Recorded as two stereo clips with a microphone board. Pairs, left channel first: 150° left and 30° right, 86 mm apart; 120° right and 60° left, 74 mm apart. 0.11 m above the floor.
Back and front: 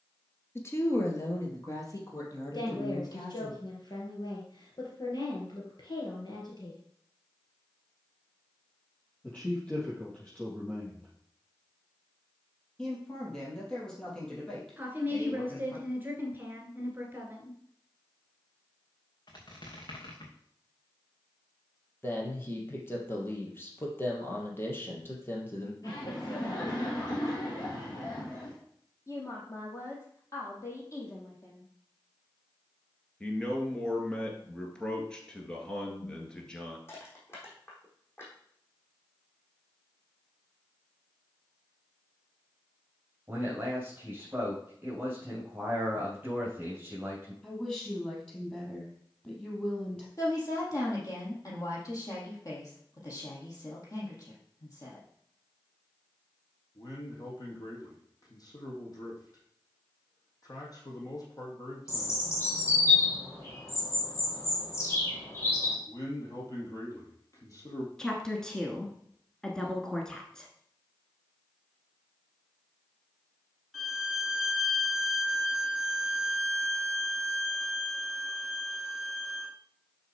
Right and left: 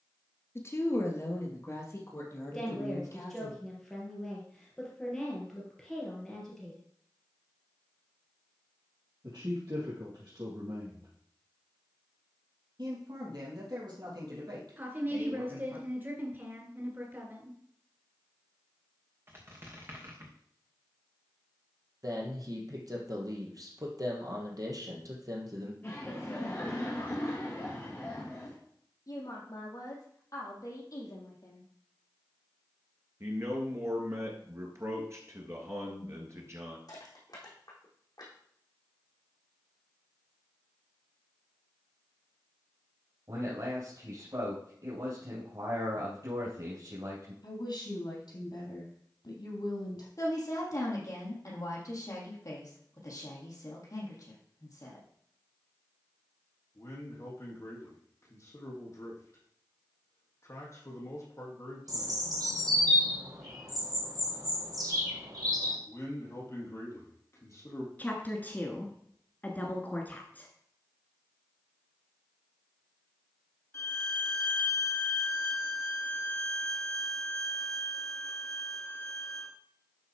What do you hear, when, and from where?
0.6 s a woman speaking: 160° right, 1.7 m; by 3.5 s 175° right, 3.5 m
2.5 s a woman speaking: 155° left, 2.5 m
9.2 s a man speaking: 75° left, 4 m
12.8 s a man speaking: 70° left, 3 m
14.8 s a woman speaking: 20° left, 1.8 m
19.3 s a squeak: 115° left, 2.5 m
22.0 s a man speaking: 90° left, 2.5 m
25.8 s laughter: straight behind, 3 m
29.1 s a woman speaking: 160° right, 3.5 m
33.2 s a man speaking: 75° left, 1.9 m
36.9 s crushing: 150° right, 4 m
43.3 s a man speaking: 35° left, 3.5 m
47.4 s a woman speaking: 130° right, 3.5 m
50.2 s a woman speaking: 165° right, 3.5 m
56.8 s a man speaking: 170° right, 3.5 m
61.9 s a bird: 90° left, 3.5 m
65.9 s a man speaking: 165° right, 3.5 m
68.0 s a woman speaking: 140° right, 1.3 m
73.7 s a violin: 110° right, 0.9 m